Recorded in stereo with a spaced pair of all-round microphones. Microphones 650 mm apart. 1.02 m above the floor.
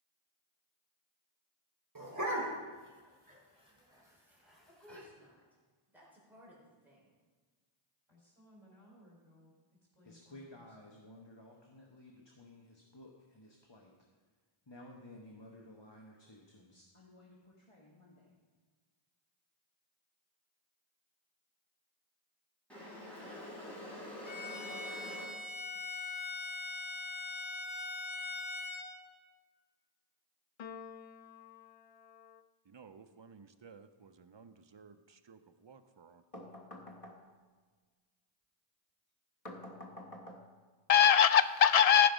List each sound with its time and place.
1.9 s a dog barking: 30° right (ahead or behind), 1.7 m; by 5.0 s 5° left (ahead or behind), 2.5 m
4.7 s a woman speaking: 5° right (ahead or behind), 3.5 m
8.1 s a woman speaking: 55° right (ahead or behind), 3.5 m
10.1 s a man speaking: 40° left (ahead or behind), 1.1 m
16.9 s a woman speaking: 50° left (ahead or behind), 1.5 m
22.7 s boiling: centre (ahead or behind), 4 m
24.2 s a violin: 15° left (ahead or behind), 1.6 m
30.6 s a piano: 60° left (ahead or behind), 0.5 m
32.6 s a man speaking: 45° right (ahead or behind), 0.5 m
36.3 s knocking: 60° left (ahead or behind), 1.2 m
40.9 s a scream: 65° left (ahead or behind), 0.6 m